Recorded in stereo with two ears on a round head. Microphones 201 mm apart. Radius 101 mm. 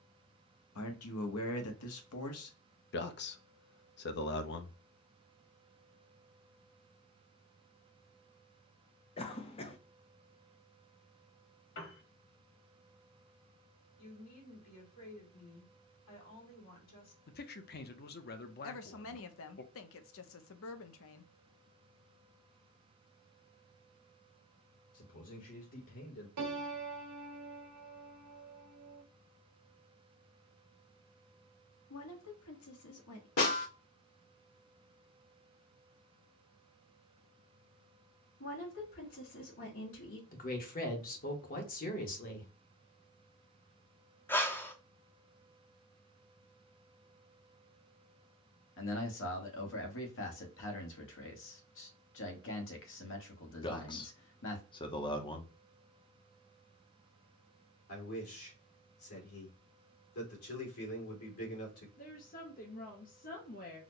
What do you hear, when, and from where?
0.8 s a man speaking: 70° left (ahead or behind), 0.9 m
2.9 s a man speaking: 50° left (ahead or behind), 0.6 m
9.2 s a cough: 25° left (ahead or behind), 0.5 m
11.8 s a piano: 55° left (ahead or behind), 1.5 m
14.0 s a woman speaking: 80° left, 2.5 m
17.3 s a man speaking: 45° left (ahead or behind), 0.6 m
18.6 s a woman speaking: 65° left (ahead or behind), 0.6 m
24.9 s a man speaking: 60° left (ahead or behind), 1.1 m
26.4 s a piano: 90° right, 1.1 m
31.9 s a woman speaking: 70° left (ahead or behind), 1.1 m
33.4 s a snare drum: 70° left (ahead or behind), 1.6 m
38.4 s a woman speaking: 60° left (ahead or behind), 1.8 m
40.3 s a woman speaking: 40° left (ahead or behind), 1.1 m
44.3 s breathing: 10° left (ahead or behind), 0.5 m
48.8 s a man speaking: 60° left (ahead or behind), 1.1 m
53.6 s a man speaking: 20° left (ahead or behind), 0.6 m
57.9 s a man speaking: 70° left (ahead or behind), 2 m
62.0 s a woman speaking: 40° left (ahead or behind), 0.7 m